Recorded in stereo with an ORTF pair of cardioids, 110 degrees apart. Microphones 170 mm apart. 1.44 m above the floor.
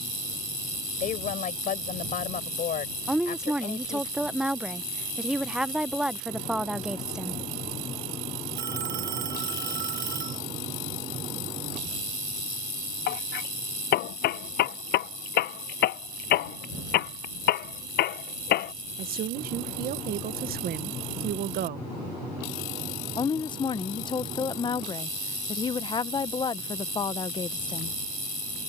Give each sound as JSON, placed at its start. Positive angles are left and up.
{"t": 1.0, "sound": "a woman speaking", "azimuth_deg": 50}
{"t": 3.1, "sound": "a woman speaking", "azimuth_deg": -5}
{"t": 8.6, "sound": "a phone ringing", "azimuth_deg": -65}
{"t": 13.1, "sound": "hammering", "azimuth_deg": 70}
{"t": 19.0, "sound": "a woman speaking", "azimuth_deg": -65}
{"t": 23.2, "sound": "a woman speaking", "azimuth_deg": 25}